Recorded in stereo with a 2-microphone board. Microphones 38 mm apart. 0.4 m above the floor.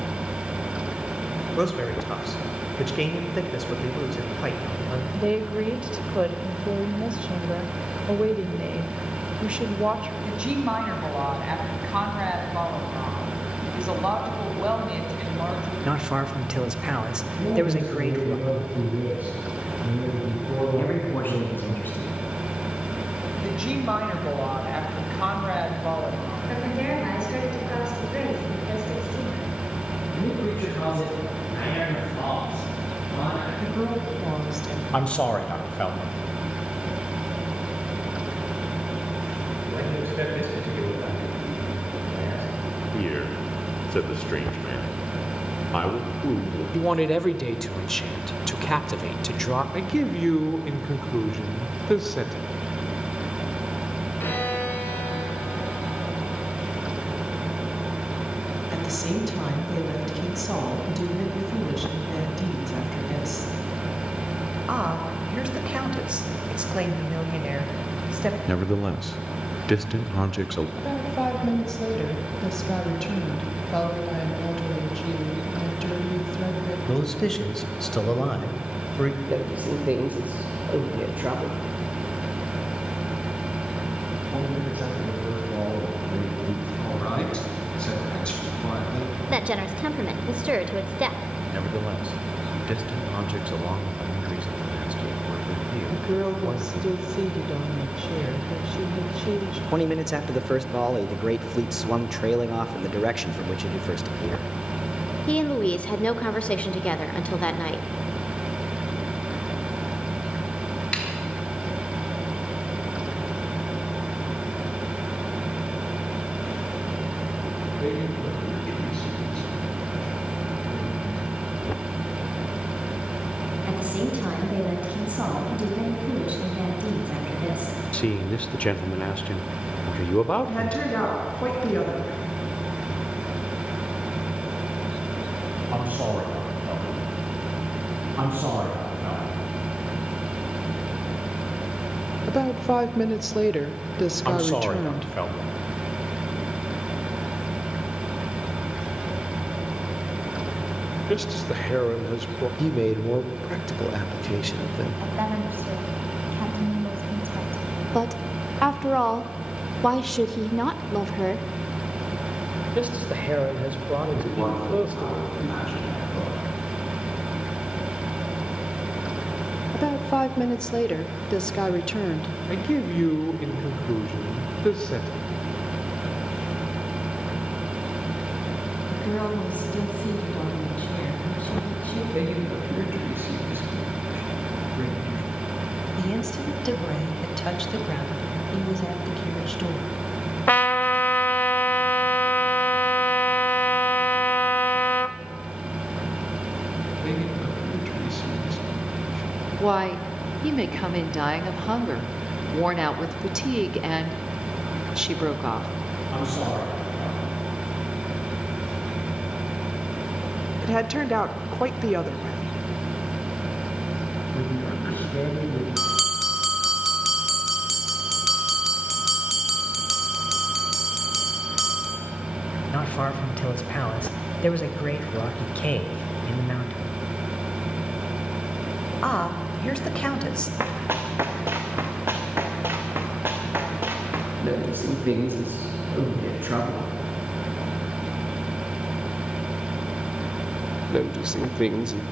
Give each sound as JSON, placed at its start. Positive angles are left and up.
{"t": 1.6, "sound": "a man speaking", "side_deg": 0, "distance_m": 1.6}
{"t": 5.1, "sound": "a woman speaking", "side_deg": -30, "distance_m": 1.5}
{"t": 10.2, "sound": "a woman speaking", "side_deg": -25, "distance_m": 3.5}
{"t": 15.8, "sound": "a man speaking", "side_deg": -20, "distance_m": 1.2}
{"t": 17.4, "sound": "a man speaking", "side_deg": -45, "distance_m": 5.0}
{"t": 20.8, "sound": "a man speaking", "side_deg": 60, "distance_m": 5.0}
{"t": 23.4, "sound": "a woman speaking", "side_deg": -25, "distance_m": 2.5}
{"t": 26.5, "sound": "a woman speaking", "side_deg": -20, "distance_m": 7.5}
{"t": 30.1, "sound": "a man speaking", "side_deg": 55, "distance_m": 5.5}
{"t": 33.6, "sound": "a woman speaking", "side_deg": -15, "distance_m": 3.5}
{"t": 34.9, "sound": "a man speaking", "side_deg": 30, "distance_m": 2.0}
{"t": 39.7, "sound": "a man speaking", "side_deg": -70, "distance_m": 5.0}
{"t": 42.9, "sound": "a man speaking", "side_deg": 25, "distance_m": 1.5}
{"t": 46.7, "sound": "a man speaking", "side_deg": 10, "distance_m": 1.1}
{"t": 49.7, "sound": "a man speaking", "side_deg": -5, "distance_m": 1.0}
{"t": 54.2, "sound": "a violin", "side_deg": 60, "distance_m": 3.5}
{"t": 58.7, "sound": "a woman speaking", "side_deg": 0, "distance_m": 4.0}
{"t": 64.7, "sound": "a woman speaking", "side_deg": -30, "distance_m": 1.8}
{"t": 68.5, "sound": "a man speaking", "side_deg": 5, "distance_m": 0.8}
{"t": 70.8, "sound": "a woman speaking", "side_deg": 10, "distance_m": 2.5}
{"t": 76.9, "sound": "a man speaking", "side_deg": 10, "distance_m": 1.9}
{"t": 79.3, "sound": "a man speaking", "side_deg": -45, "distance_m": 1.3}
{"t": 84.3, "sound": "a man speaking", "side_deg": -45, "distance_m": 2.5}
{"t": 86.8, "sound": "a man speaking", "side_deg": 25, "distance_m": 5.0}
{"t": 89.3, "sound": "a woman speaking", "side_deg": -30, "distance_m": 1.3}
{"t": 91.5, "sound": "a man speaking", "side_deg": -30, "distance_m": 1.6}
{"t": 95.9, "sound": "a woman speaking", "side_deg": -20, "distance_m": 1.2}
{"t": 99.7, "sound": "a man speaking", "side_deg": -10, "distance_m": 0.8}
{"t": 105.3, "sound": "a woman speaking", "side_deg": 35, "distance_m": 1.0}
{"t": 110.9, "sound": "a snare drum", "side_deg": 25, "distance_m": 3.5}
{"t": 117.8, "sound": "a man speaking", "side_deg": 20, "distance_m": 8.5}
{"t": 123.7, "sound": "a woman speaking", "side_deg": -35, "distance_m": 4.0}
{"t": 127.9, "sound": "a man speaking", "side_deg": 35, "distance_m": 0.9}
{"t": 130.4, "sound": "a woman speaking", "side_deg": 35, "distance_m": 5.0}
{"t": 135.7, "sound": "a man speaking", "side_deg": -50, "distance_m": 3.0}
{"t": 138.2, "sound": "a man speaking", "side_deg": -65, "distance_m": 3.5}
{"t": 142.3, "sound": "a woman speaking", "side_deg": -5, "distance_m": 0.9}
{"t": 144.2, "sound": "a man speaking", "side_deg": 25, "distance_m": 1.5}
{"t": 151.1, "sound": "a man speaking", "side_deg": 0, "distance_m": 1.0}
{"t": 152.6, "sound": "a man speaking", "side_deg": 0, "distance_m": 1.3}
{"t": 155.0, "sound": "a woman speaking", "side_deg": -65, "distance_m": 2.5}
{"t": 157.9, "sound": "a woman speaking", "side_deg": 5, "distance_m": 0.8}
{"t": 162.8, "sound": "a man speaking", "side_deg": -40, "distance_m": 2.0}
{"t": 164.1, "sound": "a man speaking", "side_deg": 5, "distance_m": 10.0}
{"t": 169.7, "sound": "a woman speaking", "side_deg": 20, "distance_m": 0.8}
{"t": 172.5, "sound": "a man speaking", "side_deg": 20, "distance_m": 1.3}
{"t": 178.9, "sound": "a woman speaking", "side_deg": 40, "distance_m": 3.0}
{"t": 182.1, "sound": "a man speaking", "side_deg": -65, "distance_m": 5.5}
{"t": 186.0, "sound": "a woman speaking", "side_deg": 10, "distance_m": 2.5}
{"t": 190.5, "sound": "a trumpet", "side_deg": 55, "distance_m": 0.6}
{"t": 197.0, "sound": "a man speaking", "side_deg": 5, "distance_m": 3.5}
{"t": 199.6, "sound": "a woman speaking", "side_deg": -15, "distance_m": 1.1}
{"t": 206.1, "sound": "a man speaking", "side_deg": 0, "distance_m": 8.0}
{"t": 210.6, "sound": "a woman speaking", "side_deg": -15, "distance_m": 0.8}
{"t": 214.3, "sound": "a man speaking", "side_deg": 50, "distance_m": 3.0}
{"t": 215.8, "sound": "a bell", "side_deg": -10, "distance_m": 1.8}
{"t": 222.7, "sound": "a man speaking", "side_deg": 35, "distance_m": 1.3}
{"t": 229.0, "sound": "a woman speaking", "side_deg": 30, "distance_m": 1.7}
{"t": 230.6, "sound": "running footsteps", "side_deg": -80, "distance_m": 2.5}
{"t": 234.4, "sound": "a man speaking", "side_deg": -65, "distance_m": 4.5}
{"t": 240.9, "sound": "a man speaking", "side_deg": -20, "distance_m": 0.9}